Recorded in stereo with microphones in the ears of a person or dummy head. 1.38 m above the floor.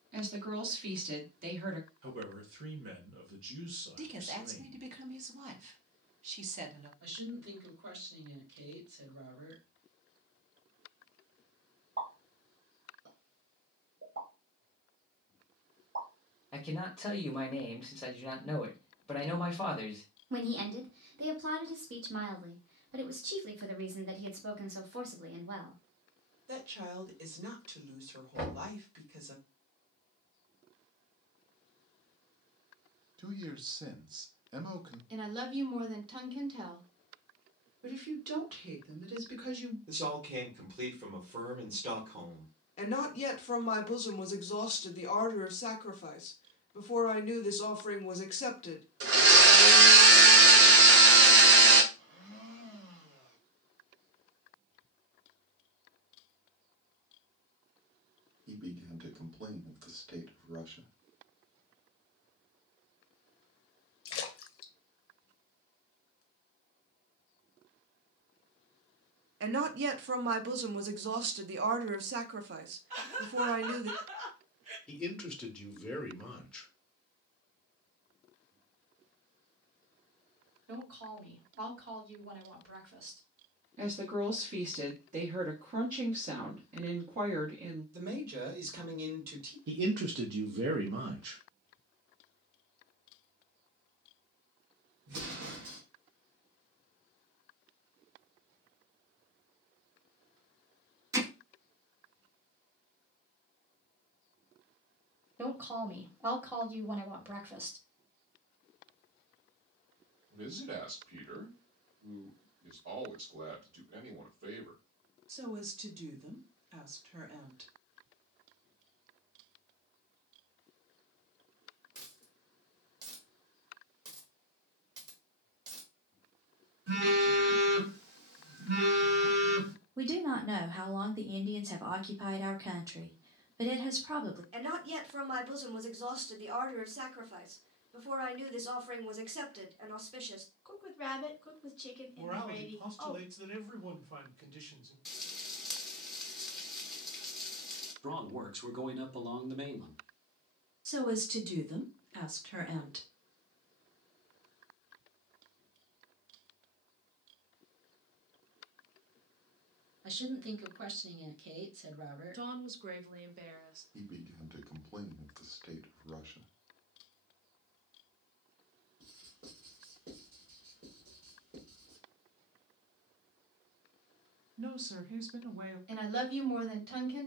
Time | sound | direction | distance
0.1 | a woman speaking | 55° right (ahead or behind) | 1.6 m
2.0 | a man speaking | 75° right (ahead or behind) | 1.3 m
4.0 | a woman speaking | 45° right (ahead or behind) | 0.9 m
7.0 | a woman speaking | 85° right | 2 m
12.0 | a pop | 65° right (ahead or behind) | 1.1 m
16.5 | a man speaking | 5° left (ahead or behind) | 0.8 m
20.3 | a woman speaking | 75° right (ahead or behind) | 1.1 m
26.5 | a woman speaking | 60° right (ahead or behind) | 2 m
28.4 | knocking | 70° right (ahead or behind) | 1.6 m
33.2 | a man speaking | 25° right (ahead or behind) | 0.6 m
35.1 | a woman speaking | 30° right (ahead or behind) | 1.1 m
37.8 | a woman speaking | 85° right | 1.6 m
39.9 | a man speaking | 35° right (ahead or behind) | 1.3 m
42.8 | a woman speaking | 40° left (ahead or behind) | 0.7 m
49.0 | a blender | 70° right (ahead or behind) | 0.9 m
51.9 | a blender | 65° right (ahead or behind) | 2 m
58.5 | a man speaking | 80° right | 1.6 m
64.0 | a splash | 70° left (ahead or behind) | 0.5 m
69.4 | a woman speaking | 60° right (ahead or behind) | 0.6 m
72.9 | laughter | 45° right (ahead or behind) | 1.9 m
74.9 | a man speaking | 5° left (ahead or behind) | 0.9 m
80.7 | a woman speaking | 80° right | 2.5 m
83.8 | a woman speaking | 45° right (ahead or behind) | 0.9 m
87.9 | a man speaking | 55° right (ahead or behind) | 1.8 m
89.7 | a man speaking | 65° right (ahead or behind) | 0.5 m
95.1 | an explosion | 75° right (ahead or behind) | 1.0 m
101.1 | hammering | 20° right (ahead or behind) | 0.6 m
105.4 | a woman speaking | 15° right (ahead or behind) | 1.0 m
110.3 | a man speaking | 90° right | 1.7 m
115.3 | a woman speaking | 40° right (ahead or behind) | 1.7 m
122.0 | a dropped coin | 25° right (ahead or behind) | 1.3 m
126.9 | a phone buzzing | 70° right (ahead or behind) | 2.0 m
130.0 | a woman speaking | 15° right (ahead or behind) | 0.7 m
134.5 | a woman speaking | 35° right (ahead or behind) | 1.2 m
140.7 | a woman speaking | centre (ahead or behind) | 1.2 m
142.2 | a man speaking | 75° right (ahead or behind) | 1.6 m
145.1 | frying | centre (ahead or behind) | 0.8 m
148.0 | a man speaking | 35° right (ahead or behind) | 1.0 m
150.8 | a woman speaking | 80° right | 1.3 m
160.0 | a woman speaking | 75° right (ahead or behind) | 0.9 m
162.3 | a woman speaking | 50° right (ahead or behind) | 0.7 m
163.9 | a man speaking | 15° right (ahead or behind) | 0.7 m
169.0 | writing | 55° right (ahead or behind) | 1.7 m
174.6 | a woman speaking | 70° right (ahead or behind) | 0.7 m
175.9 | a woman speaking | 60° right (ahead or behind) | 1.3 m